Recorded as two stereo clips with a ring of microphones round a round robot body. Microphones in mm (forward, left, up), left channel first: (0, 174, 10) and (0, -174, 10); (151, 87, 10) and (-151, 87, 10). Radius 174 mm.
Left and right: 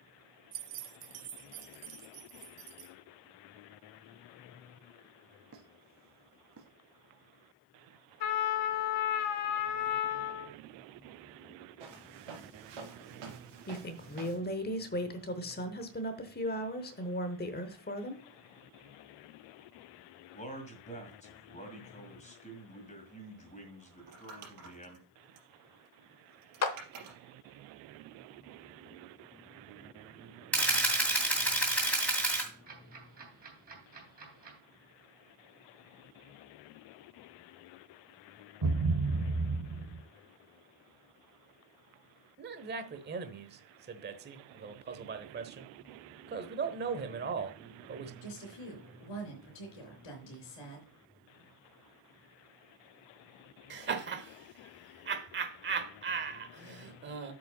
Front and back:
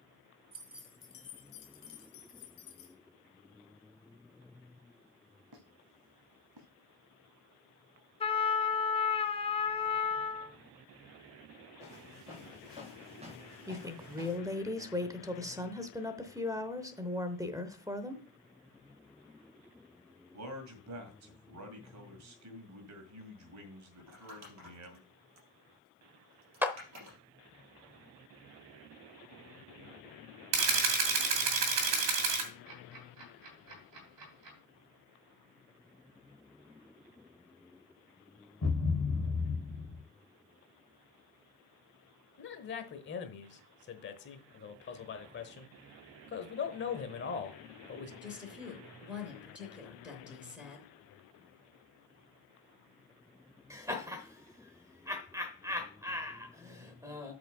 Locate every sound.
0.5 s keys jangling: 130° right, 0.7 m; by 2.9 s 40° right, 2 m
5.5 s a squeak: 145° right, 1.4 m
8.2 s a trumpet: 70° left, 1.0 m
11.8 s footsteps: 100° right, 4 m; by 14.4 s 115° right, 2.5 m
13.7 s a woman speaking: 110° left, 1.0 m
20.3 s a man speaking: 160° left, 2 m
24.0 s crumpling: 135° right, 3.5 m
26.6 s a clap: 100° left, 0.9 m
30.5 s a camera shutter: 175° left, 2 m
32.7 s ticking: 150° right, 3 m
38.6 s a thud: 50° right, 3 m
42.4 s a man speaking: 40° right, 1.1 m
48.2 s a woman speaking: 95° left, 3.5 m
53.7 s laughter: 110° right, 1.2 m